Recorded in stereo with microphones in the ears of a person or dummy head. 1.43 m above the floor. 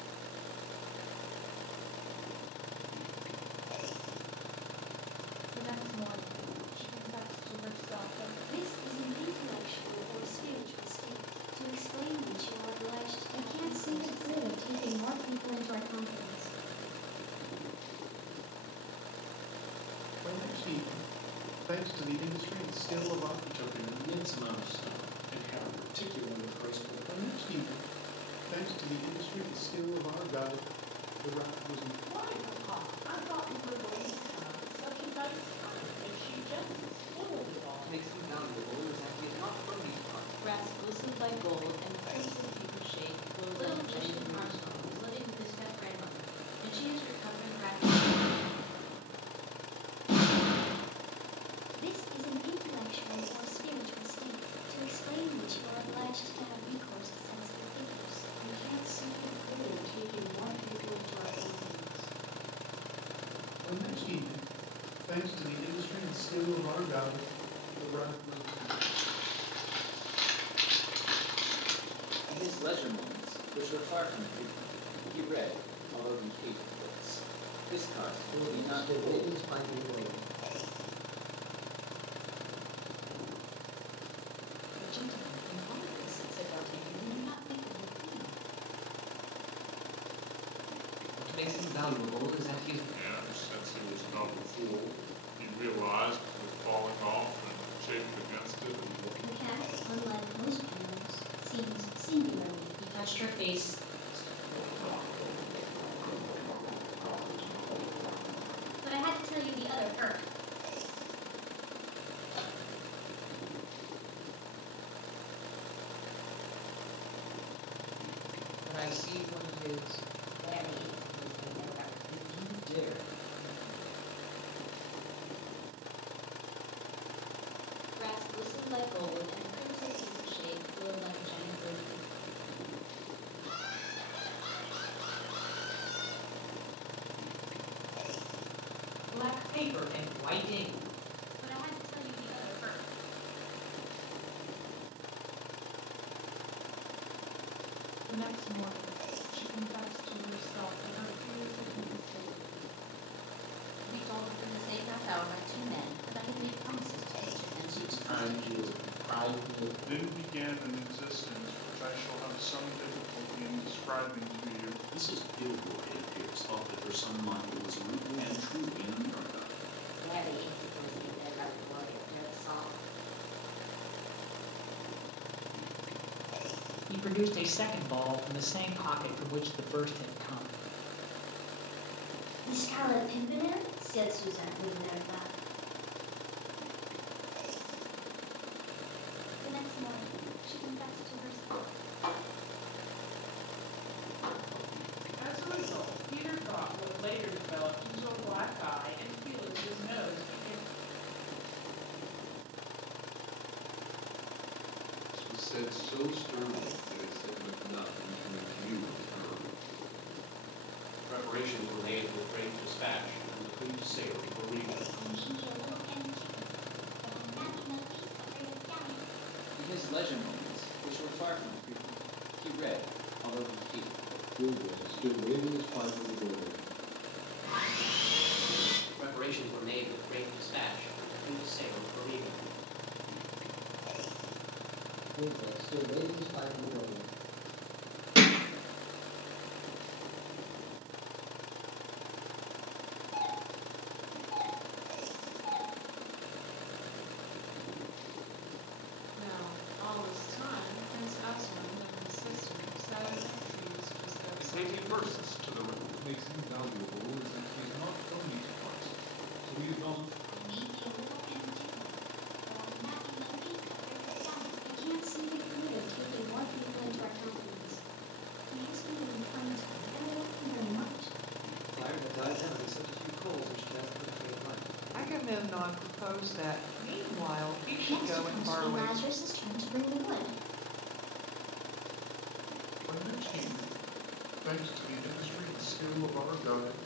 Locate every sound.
5.5 s a woman speaking: 10° left (ahead or behind), 1.0 m
8.4 s a woman speaking: 50° left (ahead or behind), 1.6 m
13.3 s a woman speaking: 55° right (ahead or behind), 0.7 m
20.2 s a man speaking: 15° right (ahead or behind), 0.7 m
23.4 s a man speaking: 45° left (ahead or behind), 1.0 m
27.1 s a man speaking: 35° left (ahead or behind), 0.5 m
32.0 s a woman speaking: 15° right (ahead or behind), 1.5 m
37.7 s a man speaking: 15° right (ahead or behind), 0.6 m
40.4 s a woman speaking: 60° left (ahead or behind), 0.6 m
43.6 s a woman speaking: 75° left (ahead or behind), 1.6 m
47.8 s an explosion: 25° left (ahead or behind), 1.7 m
51.8 s a woman speaking: 65° left (ahead or behind), 0.7 m
58.4 s a woman speaking: 65° left (ahead or behind), 1.1 m
63.6 s a man speaking: 20° left (ahead or behind), 2.0 m
68.5 s crumpling: 5° left (ahead or behind), 1.1 m
72.3 s a man speaking: 30° right (ahead or behind), 0.6 m
78.3 s a man speaking: 75° right (ahead or behind), 0.6 m
84.8 s a woman speaking: 25° left (ahead or behind), 0.9 m
91.2 s a man speaking: 30° left (ahead or behind), 1.0 m
92.9 s a man speaking: 70° right (ahead or behind), 0.8 m
99.2 s a woman speaking: 75° left (ahead or behind), 1.9 m
102.8 s a woman speaking: 25° left (ahead or behind), 1.0 m
104.4 s boiling: 55° left (ahead or behind), 2 m
108.8 s a woman speaking: 45° right (ahead or behind), 0.9 m
112.3 s a microwave: 30° left (ahead or behind), 0.7 m
118.7 s a woman speaking: 5° right (ahead or behind), 0.9 m
120.4 s a woman speaking: 45° left (ahead or behind), 2 m
122.1 s a man speaking: 85° left, 1.0 m
128.0 s a woman speaking: 20° left (ahead or behind), 1.8 m
133.4 s laughter: 35° left (ahead or behind), 1.3 m
139.1 s a man speaking: 65° left (ahead or behind), 1.3 m
141.4 s a woman speaking: 70° right (ahead or behind), 0.9 m
148.1 s a woman speaking: 35° left (ahead or behind), 1.7 m
153.8 s a woman speaking: 20° right (ahead or behind), 1.0 m
157.7 s a man speaking: 45° right (ahead or behind), 0.5 m
159.9 s a man speaking: 10° left (ahead or behind), 0.7 m
164.9 s a man speaking: 55° left (ahead or behind), 1.9 m
170.0 s a woman speaking: 50° left (ahead or behind), 1.9 m
176.9 s a man speaking: 15° left (ahead or behind), 0.7 m
182.4 s a woman speaking: 85° left, 0.9 m
189.4 s a woman speaking: 30° left (ahead or behind), 1.9 m
191.5 s dishes clattering: 45° left (ahead or behind), 2 m
195.2 s a woman speaking: 15° left (ahead or behind), 1.5 m
199.6 s a drawer: 40° left (ahead or behind), 1.7 m
205.1 s a man speaking: 50° left (ahead or behind), 1.8 m
211.0 s a man speaking: 10° left (ahead or behind), 1.4 m
214.9 s a man speaking: 5° right (ahead or behind), 1.5 m
219.6 s a man speaking: 30° left (ahead or behind), 0.7 m
224.4 s a man speaking: 10° right (ahead or behind), 0.9 m
227.4 s sawing: 55° left (ahead or behind), 0.9 m
228.9 s a man speaking: 50° left (ahead or behind), 1.7 m
235.2 s a man speaking: 25° right (ahead or behind), 1.0 m
238.2 s hammering: 30° right (ahead or behind), 0.9 m
243.1 s a doorbell: 20° left (ahead or behind), 2 m
249.2 s a woman speaking: 70° right (ahead or behind), 0.9 m
254.4 s a man speaking: 70° left (ahead or behind), 0.8 m
255.8 s a man speaking: 30° right (ahead or behind), 0.6 m
260.3 s a man speaking: 45° left (ahead or behind), 2.0 m
264.6 s a woman speaking: 60° left (ahead or behind), 1.2 m
268.5 s a woman speaking: 55° right (ahead or behind), 0.6 m
271.6 s a man speaking: 55° left (ahead or behind), 2 m
274.9 s a woman speaking: 5° right (ahead or behind), 0.6 m
277.9 s a woman speaking: 20° right (ahead or behind), 1.0 m
282.9 s a man speaking: 85° left, 0.9 m